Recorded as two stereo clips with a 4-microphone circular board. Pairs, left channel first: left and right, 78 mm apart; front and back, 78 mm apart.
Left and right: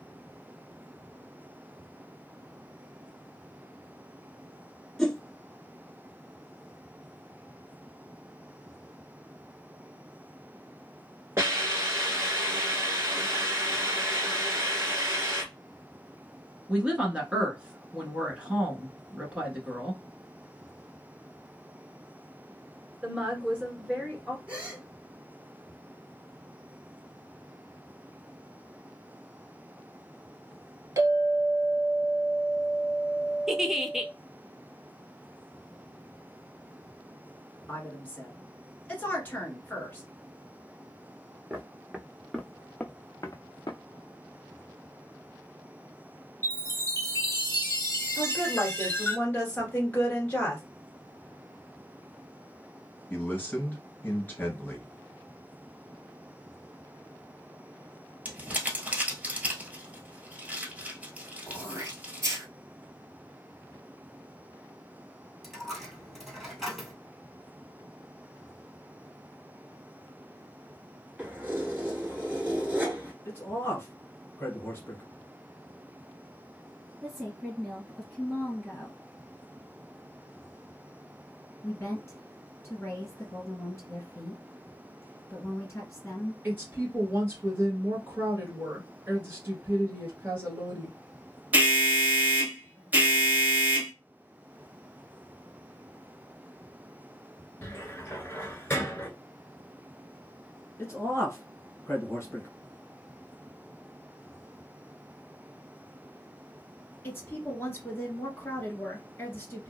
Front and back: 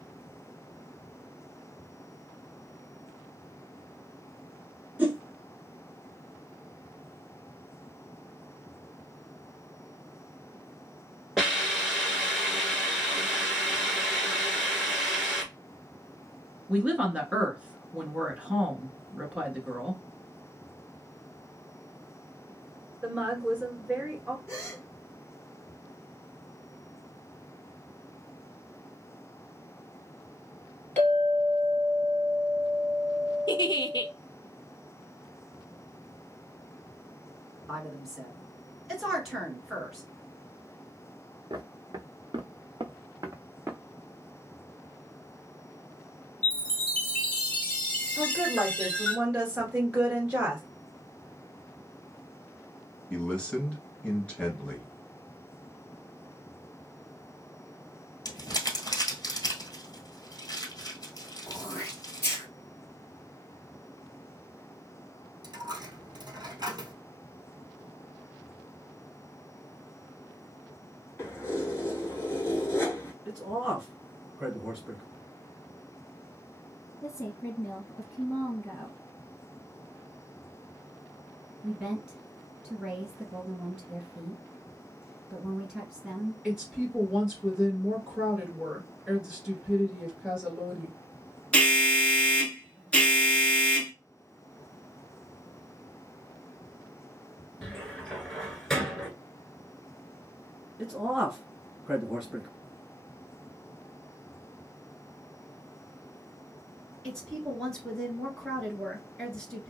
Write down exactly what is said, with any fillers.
We live on the earth when we're at home, replied the girl. The mug was a very... Oh. Five of them said, "It's our turn first." How good life is when one does something good and just. He listened intently. It's off, cried the horsepicker. The sacred milk of Kumongo. We bent to raise the golden one to their feet, but when we touched them... Its people once within more crowded were, ere the stupidity of Pazzoloni. It's off, cried the horsebreaker. Its people once within more crowded were, ere the stupidity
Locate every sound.
5.0 s a whoosh: 165° left, 1.1 m
11.4 s a hiss: 85° right, 1.3 m
16.7 s a woman speaking: 135° right, 1.1 m
23.0 s a woman speaking: 145° right, 1.4 m
24.5 s a gasp: 30° right, 2 m
31.0 s a clink: 60° right, 1.7 m
33.5 s a giggle: 5° right, 0.5 m
37.7 s a woman speaking: 100° left, 1.2 m
41.5 s footsteps: 160° right, 1.0 m; by 43.8 s 115° left, 0.7 m
46.4 s a chime: 65° left, 1.1 m
48.2 s a woman speaking: 135° left, 1.4 m
53.1 s a man speaking: 60° left, 1.3 m
58.2 s crumpling: 20° right, 1.3 m
61.5 s throat clearing: 50° right, 1.0 m
65.4 s a dropped coin: 175° right, 1.2 m
71.2 s keys jangling: 35° right, 1.0 m
73.2 s a man speaking: 110° left, 1.6 m
77.0 s a woman speaking: straight ahead, 2 m
81.6 s a woman speaking: 115° left, 1.9 m
86.4 s a woman speaking: 105° right, 1.4 m
91.5 s an alarm: 50° right, 0.9 m
97.6 s a cupboard door: 80° left, 1.2 m
100.8 s a man speaking: 100° left, 1.7 m
107.0 s a woman speaking: 75° left, 1.3 m